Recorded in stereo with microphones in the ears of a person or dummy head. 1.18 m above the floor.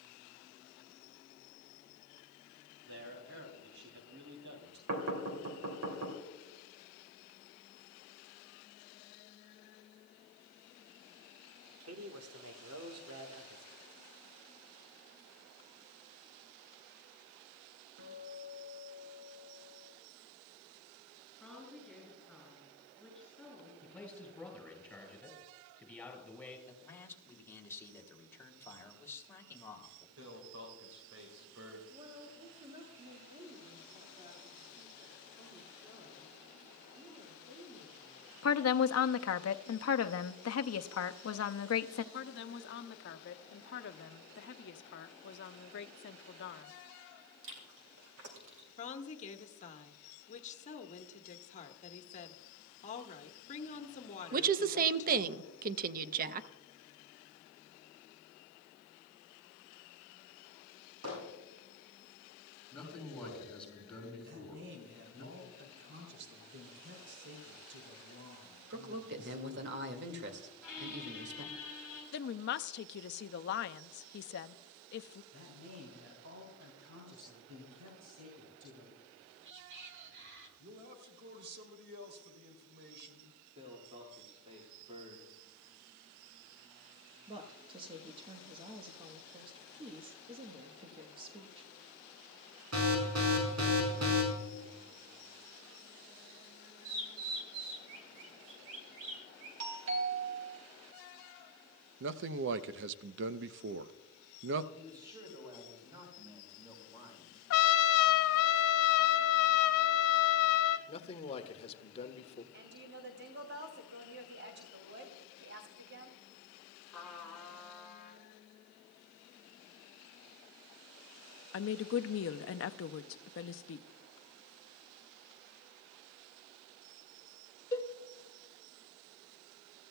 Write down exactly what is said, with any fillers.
There, apparently, she had really noticed. Katie was to make rose red empathy. Franz began to cry, which slowly... He placed his brother in charge of it, to be out of the way. At last, we began to see that the return fire was slacking off. Phil felt his face burn. Well, it's enough to make Part of them was on the carpet, and part of them, the heaviest part, was on the great cent- Part of them was on the carpet, and part of them, the heaviest part, was on the great central darn. Franzi gave a sigh, which so went to Dick's heart that he said, "All right, bring on some water." Which is the same thing, continued Jack. Nothing like it has been done before. That name had all but consciously been kept sacred to the law. Brooke looked at him with an eye of interest and even respect. Then we must take you to see the lions, he said. If that name had all but consciously been kept sacred to the You'll have to go to somebody else for the information. Phil felt his face burn. But to say he turned his eyes upon the first piece isn't a figure of speech. Nothing like it has been done before. No. He was sure the well was not meant to milk lions. Nothing like it has been done before. And do you know the dingle bells that grow near the edge of the wood? He asked again. I made a good meal and afterwards fell asleep.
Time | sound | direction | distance
2.9 | a man speaking | 55° right (ahead or behind) | 3 m
4.9 | knocking | 85° right | 2.5 m
11.8 | a man speaking | 75° right (ahead or behind) | 1.3 m
18.0 | a guitar | 60° right (ahead or behind) | 5 m
21.4 | a woman speaking | centre (ahead or behind) | 7 m
23.8 | a man speaking | 5° left (ahead or behind) | 4.5 m
26.7 | a man speaking | 15° left (ahead or behind) | 2.5 m
30.2 | a man speaking | 70° right (ahead or behind) | 2.5 m
31.9 | a woman speaking | 25° right (ahead or behind) | 2 m
38.4 | a woman speaking | 70° left (ahead or behind) | 0.7 m
42.1 | a woman speaking | 60° left (ahead or behind) | 1.0 m
47.4 | chewing | 60° right (ahead or behind) | 2 m
48.8 | a woman speaking | 40° left (ahead or behind) | 1.5 m
54.3 | a woman speaking | 45° right (ahead or behind) | 0.6 m
61.0 | hammering | 75° right (ahead or behind) | 7 m
62.7 | a man speaking | 5° left (ahead or behind) | 7.5 m
64.2 | a man speaking | 60° right (ahead or behind) | 3 m
68.7 | a man speaking | 60° right (ahead or behind) | 2.0 m
70.6 | a squeak | centre (ahead or behind) | 5 m
72.1 | a woman speaking | 50° left (ahead or behind) | 0.5 m
75.3 | a man speaking | 80° right | 3 m
79.1 | whispering | 65° right (ahead or behind) | 2.5 m
80.6 | a man speaking | 60° right (ahead or behind) | 3 m
83.5 | a man speaking | 30° right (ahead or behind) | 1.9 m
87.3 | a woman speaking | 25° right (ahead or behind) | 1.0 m
92.7 | an alarm | 80° right | 4.5 m
96.8 | a bird | 75° right (ahead or behind) | 4 m
99.6 | a doorbell | 75° right (ahead or behind) | 2.5 m
102.0 | a man speaking | 65° right (ahead or behind) | 0.6 m
104.7 | a man speaking | 15° right (ahead or behind) | 4 m
107.5 | a trumpet | 80° left | 0.7 m
110.9 | a man speaking | 30° left (ahead or behind) | 1.1 m
112.5 | a woman speaking | 55° right (ahead or behind) | 2.5 m
116.9 | a trumpet | 5° left (ahead or behind) | 4.5 m
121.5 | a woman speaking | 60° left (ahead or behind) | 0.6 m
127.7 | a cowbell | 20° left (ahead or behind) | 1.7 m